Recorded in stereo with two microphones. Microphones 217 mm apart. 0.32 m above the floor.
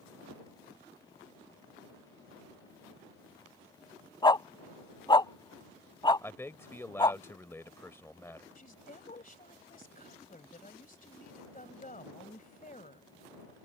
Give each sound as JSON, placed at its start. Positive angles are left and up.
{"t": 4.2, "sound": "a dog barking", "side_deg": 20}
{"t": 6.2, "sound": "a man speaking", "side_deg": 10}
{"t": 8.6, "sound": "a woman speaking", "side_deg": 40}